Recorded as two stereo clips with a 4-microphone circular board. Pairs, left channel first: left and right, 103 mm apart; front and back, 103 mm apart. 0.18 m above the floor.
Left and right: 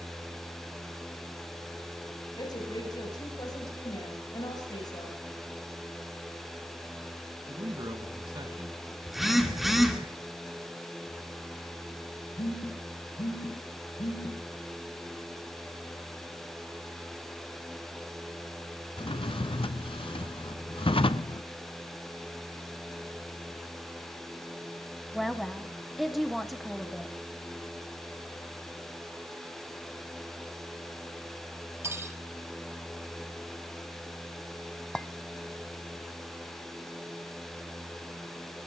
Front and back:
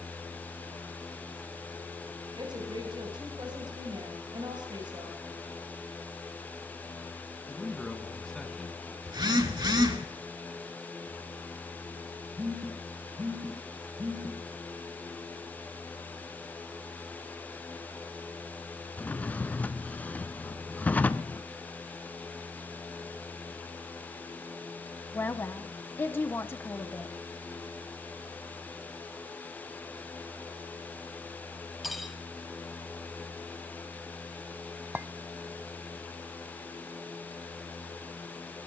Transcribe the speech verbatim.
That's a great deal. Two cousins remarried. When else were you celebrating? The Windrow procession. Well, well, it do want to cool a bit.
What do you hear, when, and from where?
2.4 s a woman speaking: 140° left, 7 m
7.5 s a man speaking: 80° right, 1.5 m
9.1 s a phone buzzing: straight behind, 2 m
12.4 s a phone buzzing: 120° left, 3.5 m
19.0 s a drawer: 70° left, 0.5 m
25.1 s a woman speaking: straight ahead, 1.0 m
31.8 s cutlery clinking: 90° right, 0.8 m
35.0 s a clink: 160° left, 0.6 m